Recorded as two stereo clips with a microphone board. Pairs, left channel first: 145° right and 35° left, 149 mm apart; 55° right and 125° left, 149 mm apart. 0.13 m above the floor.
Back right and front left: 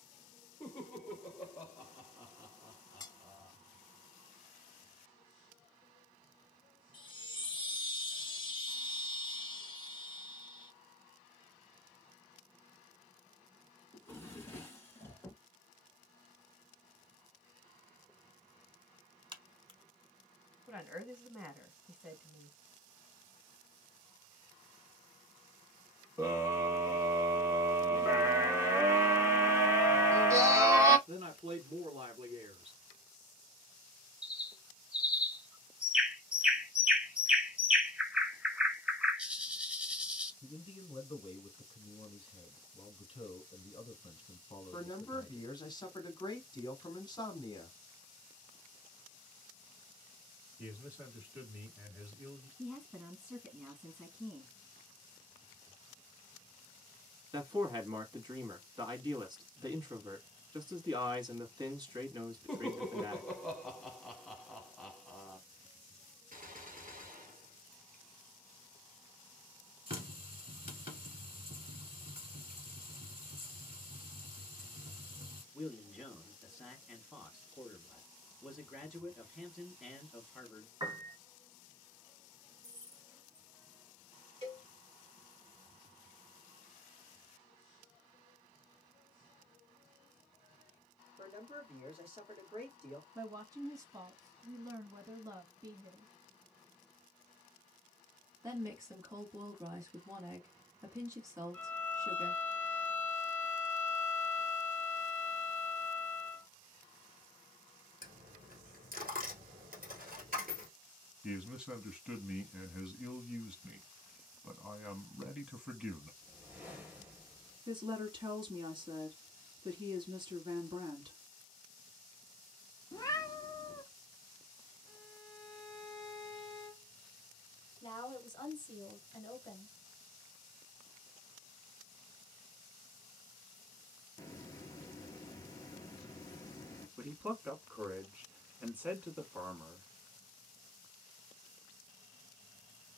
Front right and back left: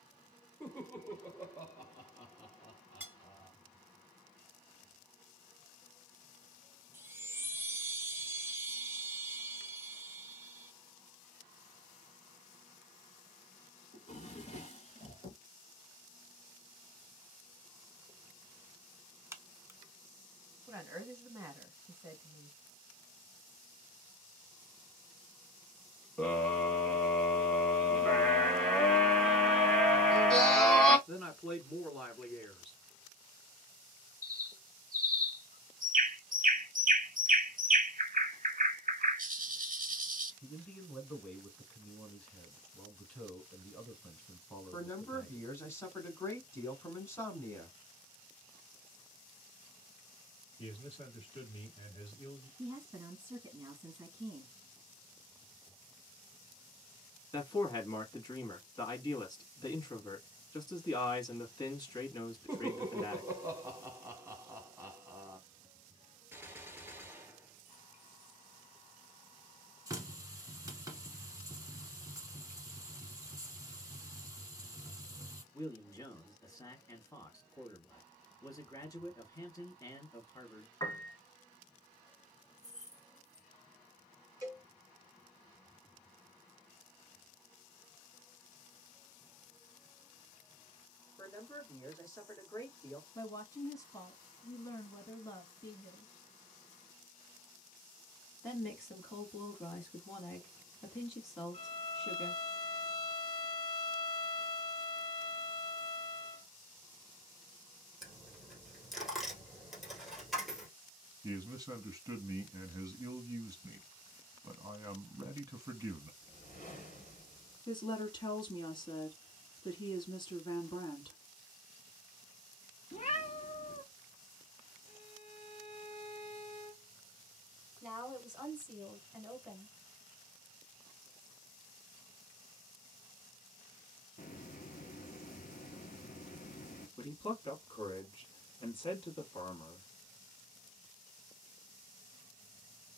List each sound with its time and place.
0.6 s laughter: 105° right, 1.5 m; by 3.5 s 5° right, 2 m
3.0 s cutlery clinking: 175° right, 0.9 m
6.9 s a chime: 170° right, 0.7 m
13.9 s a drawer: 75° right, 1.1 m
19.3 s a crack: 60° left, 0.6 m
20.7 s a woman speaking: 105° left, 1.1 m
26.2 s a scream: 20° left, 1.1 m
31.1 s a man speaking: 30° left, 1.3 m
34.2 s a bird: 115° left, 0.6 m
40.4 s a man speaking: 140° right, 1.2 m
44.7 s a man speaking: 115° right, 1.3 m
50.6 s a man speaking: 40° right, 2 m
52.6 s a woman speaking: 95° left, 1.5 m
57.3 s a man speaking: 10° right, 1.4 m
62.5 s laughter: 130° left, 1.1 m
66.3 s a gunshot: 50° left, 1.0 m
69.9 s a running tap: 65° left, 1.3 m
75.5 s a man speaking: 45° right, 1.2 m
80.8 s a piano: 10° right, 1.1 m
82.6 s keys jangling: 80° left, 1.1 m
84.4 s a cowbell: 60° left, 1.4 m
91.2 s a man speaking: 5° left, 1.8 m
93.2 s a woman speaking: 10° right, 1.3 m
98.4 s a woman speaking: 5° right, 1.7 m
101.5 s a violin: 75° right, 1.0 m
108.0 s a dropped coin: 35° left, 1.2 m
111.2 s a man speaking: 110° left, 1.1 m
116.2 s a whoosh: 45° right, 1.4 m
117.7 s a woman speaking: 10° right, 1.6 m
122.9 s a cat meowing: 85° right, 0.6 m
124.9 s a violin: 60° right, 2 m
127.8 s a woman speaking: 155° right, 1.2 m
134.2 s a hiss: 80° right, 0.7 m
137.0 s a man speaking: 40° right, 1.3 m